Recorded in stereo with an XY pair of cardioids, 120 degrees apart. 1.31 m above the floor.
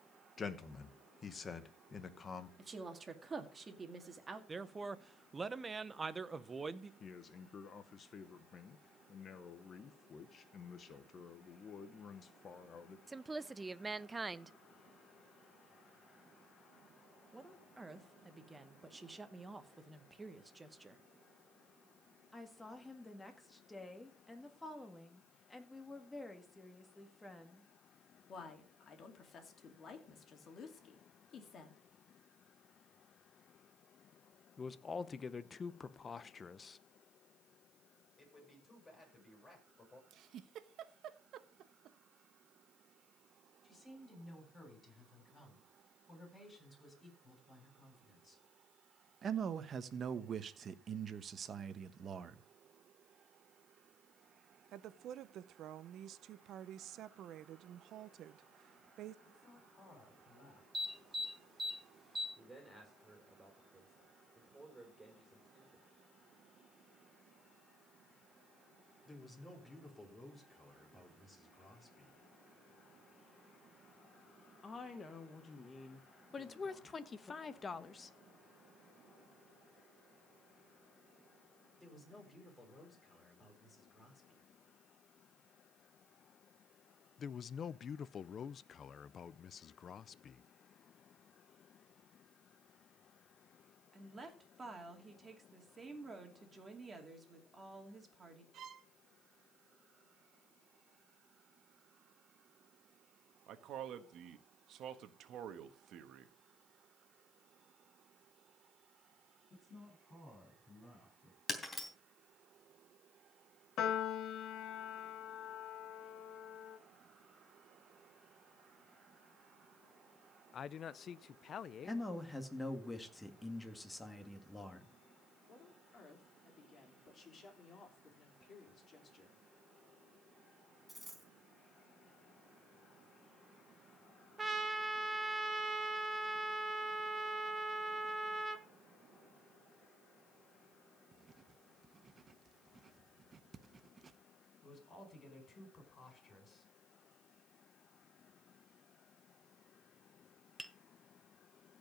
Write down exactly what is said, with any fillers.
Gentlemen, he said in a calm... If she lost her cook, she'd be Missus Out. Therefore, let a man either avoid the... He has anchored off his favorite bank, a narrow reef which, in the shelter of the wood, runs far out at... Simplicity of mankind. What on earth? I began, but she shut me off with an imperious gesture. I saw him the next day and the following, and we were very seriously friends. Why, I don't profess to like Mister Zalewski, he said. It was altogether too preposterous. It would be too bad to be wrecked before... She seemed in no hurry to have them come, for her patience was equaled by her confidence. M O has no wish to injure society at large. At the foot of the throne, these two parties separated and halted. They thought hard. He then asked her about the princess and told her of Genji's intention. There was no beautiful rose color about Missus Grosbeak. I know what you mean. But it's worth twenty-five dollars. There was no beautiful rose color about Missus Grosbeak. There was no beautiful rose color about Missus Grosbeak. And left file, he takes the same road to join the others with all his party. I call it the saltatorial theory. It's not hard to laugh. I do not seek to palliate. M O has no wish to injure society at large. What on earth? I began, but she shut me off with an imperious gesture. It was altogether too preposterous.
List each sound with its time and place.
0.4 s a man speaking: 30° left, 1.4 m
2.6 s a woman speaking: 25° right, 2 m
4.5 s a man speaking: 25° right, 0.9 m
7.0 s a man speaking: 40° left, 0.9 m
13.1 s a woman speaking: 15° right, 0.6 m
17.3 s a woman speaking: 15° right, 1.4 m
22.3 s a woman speaking: 15° left, 2 m
28.3 s a woman speaking: 45° left, 3 m
34.6 s a man speaking: 30° left, 0.8 m
38.2 s a man speaking: 25° left, 7 m
40.1 s a giggle: 65° right, 1.0 m
43.6 s a woman speaking: 20° left, 8 m
49.2 s a man speaking: 40° right, 1.2 m
54.7 s a woman speaking: 65° right, 0.8 m
59.2 s a man speaking: 45° left, 4 m
60.7 s an alarm: 15° right, 4.5 m
62.4 s a man speaking: 15° right, 4.5 m
69.0 s a man speaking: 15° left, 4 m
74.6 s a woman speaking: 30° left, 1.1 m
76.3 s a woman speaking: 30° left, 1.0 m
81.8 s a man speaking: 20° left, 5 m
87.2 s a man speaking: 45° left, 0.5 m
93.9 s a woman speaking: 25° right, 2.5 m
98.5 s a violin: 60° right, 1.4 m
103.5 s a man speaking: 65° right, 1.3 m
109.5 s a man speaking: 25° left, 8.5 m
111.5 s breaking glass: 25° left, 3 m
113.8 s a piano: 65° left, 1.2 m
120.5 s a man speaking: 45° left, 0.5 m
121.8 s a man speaking: 10° left, 1.9 m
125.5 s a woman speaking: 40° left, 4 m
130.9 s a dropped coin: 5° right, 4 m
134.4 s a trumpet: 20° right, 1.8 m
141.1 s writing: 30° right, 0.7 m
144.6 s a man speaking: 40° left, 5 m
150.6 s tapping: 10° right, 0.8 m